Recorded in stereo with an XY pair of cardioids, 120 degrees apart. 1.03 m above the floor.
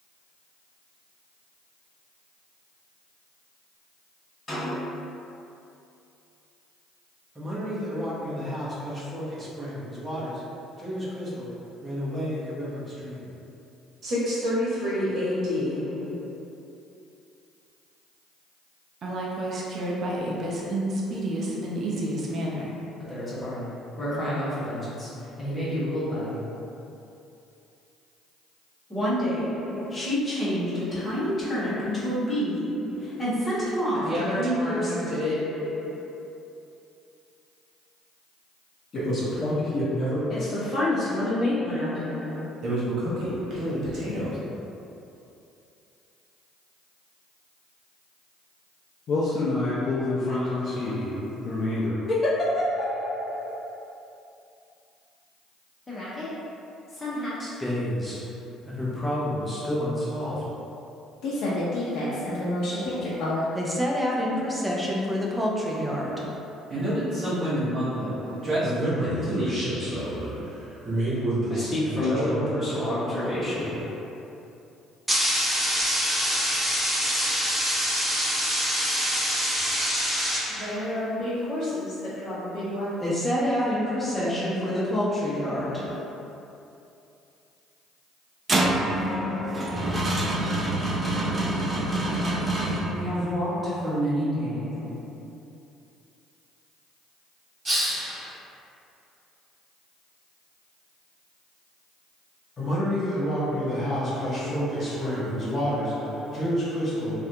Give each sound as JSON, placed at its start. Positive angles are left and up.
{"t": 4.5, "sound": "a snare drum", "azimuth_deg": 35, "distance_m": 2.0}
{"t": 7.3, "sound": "a man speaking", "azimuth_deg": -10, "distance_m": 1.0}
{"t": 14.0, "sound": "a woman speaking", "azimuth_deg": -50, "distance_m": 1.2}
{"t": 19.0, "sound": "a woman speaking", "azimuth_deg": -45, "distance_m": 0.6}
{"t": 23.0, "sound": "a man speaking", "azimuth_deg": 20, "distance_m": 1.3}
{"t": 28.9, "sound": "a woman speaking", "azimuth_deg": 25, "distance_m": 1.6}
{"t": 33.9, "sound": "a woman speaking", "azimuth_deg": -40, "distance_m": 1.3}
{"t": 38.9, "sound": "a man speaking", "azimuth_deg": 40, "distance_m": 1.9}
{"t": 40.3, "sound": "a woman speaking", "azimuth_deg": 20, "distance_m": 0.9}
{"t": 42.6, "sound": "a man speaking", "azimuth_deg": -60, "distance_m": 1.1}
{"t": 49.1, "sound": "a man speaking", "azimuth_deg": 50, "distance_m": 0.5}
{"t": 52.1, "sound": "a giggle", "azimuth_deg": 35, "distance_m": 1.0}
{"t": 55.9, "sound": "a woman speaking", "azimuth_deg": 15, "distance_m": 1.2}
{"t": 57.4, "sound": "a man speaking", "azimuth_deg": 5, "distance_m": 0.8}
{"t": 61.2, "sound": "a woman speaking", "azimuth_deg": 60, "distance_m": 0.7}
{"t": 63.5, "sound": "a woman speaking", "azimuth_deg": -5, "distance_m": 0.5}
{"t": 66.7, "sound": "a man speaking", "azimuth_deg": -40, "distance_m": 0.9}
{"t": 68.6, "sound": "a man speaking", "azimuth_deg": -45, "distance_m": 1.0}
{"t": 71.5, "sound": "a man speaking", "azimuth_deg": 20, "distance_m": 1.4}
{"t": 75.1, "sound": "frying", "azimuth_deg": -10, "distance_m": 1.0}
{"t": 80.5, "sound": "a woman speaking", "azimuth_deg": 65, "distance_m": 1.1}
{"t": 83.0, "sound": "a woman speaking", "azimuth_deg": 5, "distance_m": 1.6}
{"t": 88.5, "sound": "a rattle", "azimuth_deg": -25, "distance_m": 0.6}
{"t": 92.9, "sound": "a woman speaking", "azimuth_deg": -25, "distance_m": 1.3}
{"t": 97.7, "sound": "a hiss", "azimuth_deg": -30, "distance_m": 1.7}
{"t": 102.6, "sound": "a man speaking", "azimuth_deg": 35, "distance_m": 1.6}